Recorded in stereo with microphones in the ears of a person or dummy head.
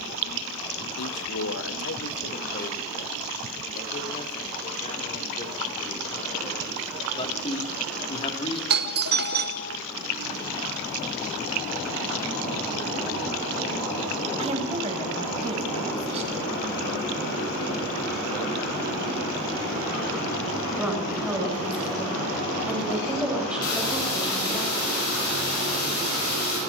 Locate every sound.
1.0 s a man speaking: 75° left (ahead or behind), 1.1 m; by 7.7 s 25° left (ahead or behind), 5 m
7.2 s a man speaking: 35° left (ahead or behind), 3.5 m
8.7 s a doorbell: 50° right (ahead or behind), 0.9 m
14.4 s a woman speaking: 25° right (ahead or behind), 6.5 m
20.8 s a woman speaking: 15° right (ahead or behind), 5.5 m
23.6 s a hiss: 85° left, 8 m